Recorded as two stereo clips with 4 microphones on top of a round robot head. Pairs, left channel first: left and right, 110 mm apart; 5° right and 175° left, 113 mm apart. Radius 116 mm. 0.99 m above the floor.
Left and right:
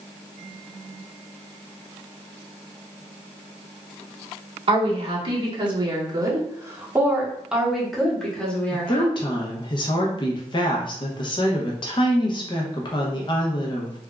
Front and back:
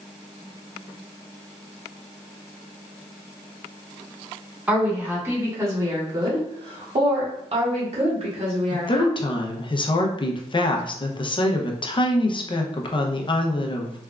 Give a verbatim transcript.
Are we happy because we are good? Or are we good because we are happy? Third time, his heart beat fast at the sight of a tiny speck upon the islet of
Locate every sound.
4.7 s a woman speaking: 110° right, 1.6 m; by 9.4 s 160° left, 2 m
8.7 s a woman speaking: 40° left, 0.8 m